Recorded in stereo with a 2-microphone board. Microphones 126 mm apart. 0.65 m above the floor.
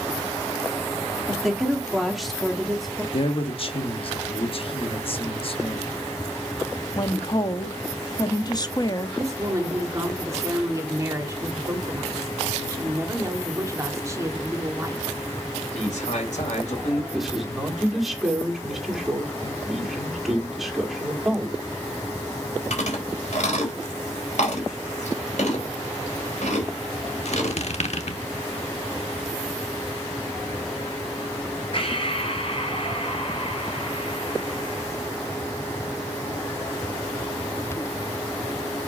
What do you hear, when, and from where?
1.3 s a woman speaking: centre (ahead or behind), 1.5 m
3.1 s a man speaking: 50° left (ahead or behind), 1.0 m
7.0 s a woman speaking: 35° left (ahead or behind), 0.8 m
9.2 s a woman speaking: 25° right (ahead or behind), 1.2 m
15.7 s a man speaking: 75° left (ahead or behind), 3 m
17.1 s a man speaking: centre (ahead or behind), 2 m
22.7 s chewing: 70° left (ahead or behind), 3.5 m
27.2 s a squeak: 60° left (ahead or behind), 0.9 m
31.7 s breathing: 45° left (ahead or behind), 2.5 m